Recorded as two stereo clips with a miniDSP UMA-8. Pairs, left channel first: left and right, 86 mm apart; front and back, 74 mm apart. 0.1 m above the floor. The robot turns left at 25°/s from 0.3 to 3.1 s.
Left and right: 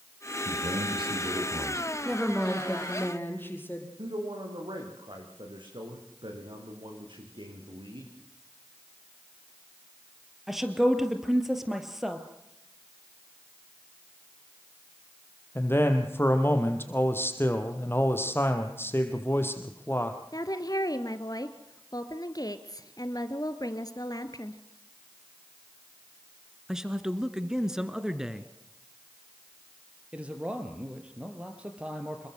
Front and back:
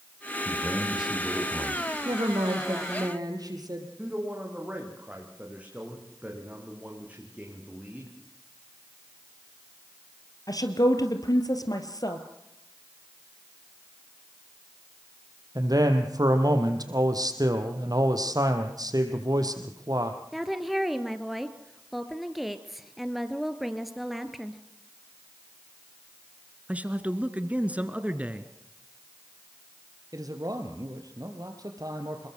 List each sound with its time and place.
0.4 s a man speaking: 80° right, 4 m; by 1.9 s 115° right, 4 m
2.0 s a woman speaking: straight behind, 4 m; by 3.9 s 155° left, 4 m
4.0 s a man speaking: 110° right, 6 m
10.5 s a woman speaking: 5° right, 2.5 m
15.6 s a man speaking: 150° left, 3 m
20.3 s a woman speaking: 90° left, 1.7 m
26.7 s a man speaking: 160° right, 1.3 m
30.1 s a man speaking: 165° right, 3 m